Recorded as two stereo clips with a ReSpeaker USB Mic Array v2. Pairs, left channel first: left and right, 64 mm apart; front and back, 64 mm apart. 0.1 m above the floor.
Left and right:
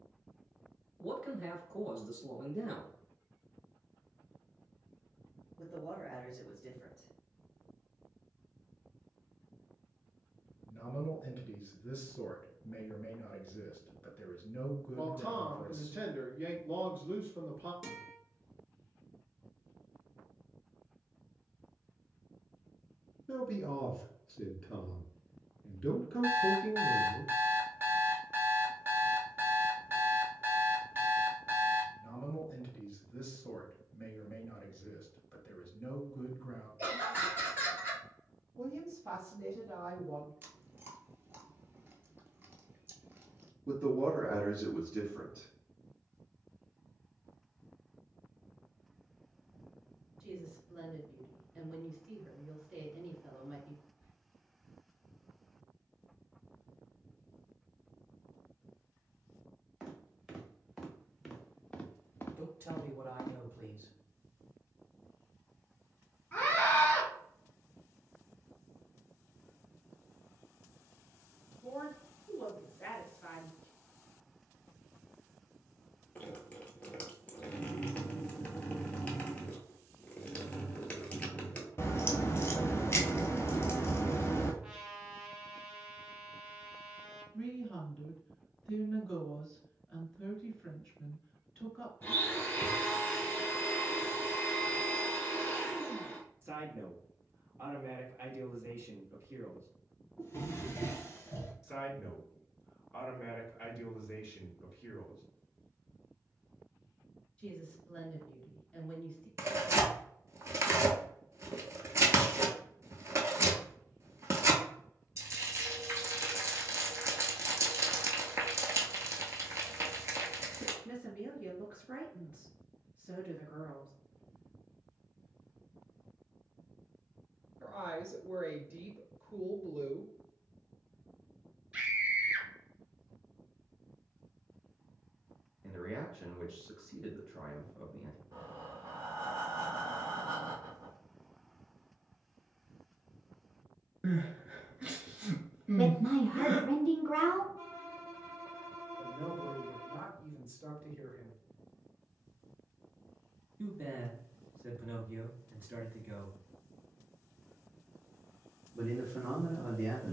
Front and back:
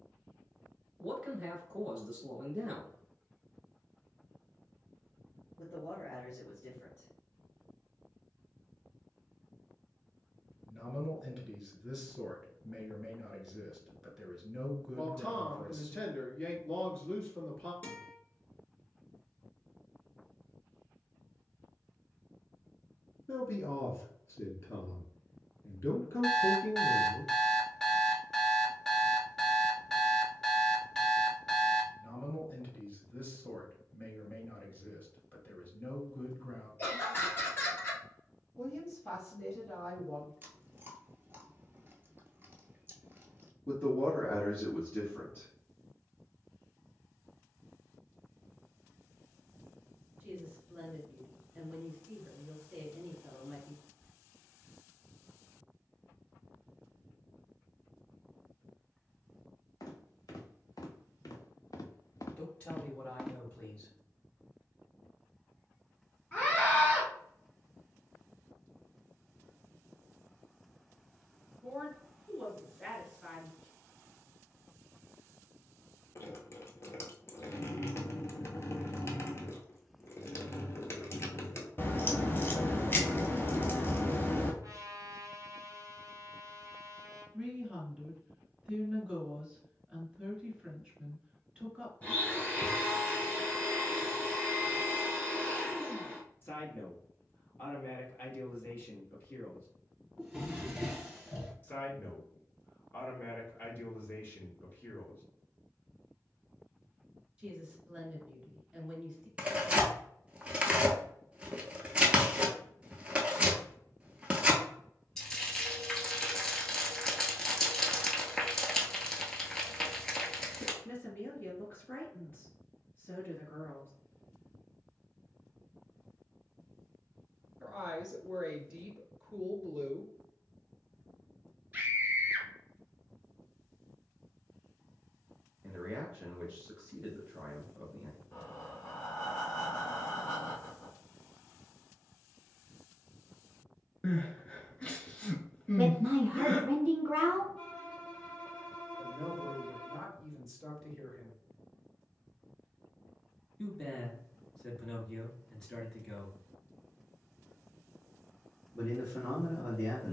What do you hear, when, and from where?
1.0 s a man speaking: 145° right, 1.1 m
5.6 s a man speaking: straight ahead, 1.6 m
10.7 s a man speaking: 100° left, 1.3 m
14.9 s a man speaking: 65° right, 1.3 m
17.8 s a guitar: 15° right, 1.5 m
23.3 s a man speaking: 10° left, 1.6 m
26.2 s an alarm clock: 80° right, 0.6 m
32.0 s a man speaking: 30° left, 1.3 m
36.8 s laughter: 45° right, 1.7 m
38.6 s a woman speaking: 60° right, 2.0 m
40.4 s chewing: 135° right, 0.7 m
43.7 s a man speaking: 30° right, 1.3 m
50.2 s a woman speaking: 145° right, 1.5 m
54.0 s whispering: 80° right, 1.6 m
59.8 s footsteps: 10° right, 1.6 m; by 63.4 s 95° left, 0.6 m
62.4 s a woman speaking: 60° right, 1.7 m
66.3 s a scream: 45° left, 1.8 m
71.6 s a woman speaking: 105° left, 1.2 m
76.2 s dripping: 25° left, 0.8 m
81.8 s a crack: 50° left, 0.9 m
84.6 s a trumpet: 165° right, 0.8 m
87.3 s a woman speaking: 145° left, 1.2 m
92.0 s a blender: 50° left, 1.4 m
96.4 s a man speaking: 50° right, 1.6 m
100.2 s a drawer: 105° left, 1.1 m
101.6 s a man speaking: 10° right, 1.5 m
107.4 s a woman speaking: 125° left, 1.2 m
109.4 s tearing paper: 115° right, 0.7 m
115.2 s frying: 80° right, 0.8 m
120.8 s a woman speaking: 35° right, 1.4 m
127.6 s a woman speaking: 115° right, 1.2 m
131.7 s a scream: 145° right, 1.4 m
135.6 s a man speaking: 150° right, 1.1 m
138.3 s breathing: 60° right, 2.0 m
144.0 s crying: 45° right, 0.6 m
145.8 s a woman speaking: 170° left, 1.1 m
147.6 s a violin: 60° right, 1.4 m
149.0 s a man speaking: 85° right, 1.7 m
153.6 s a man speaking: 75° right, 1.2 m
158.7 s a man speaking: 30° right, 1.5 m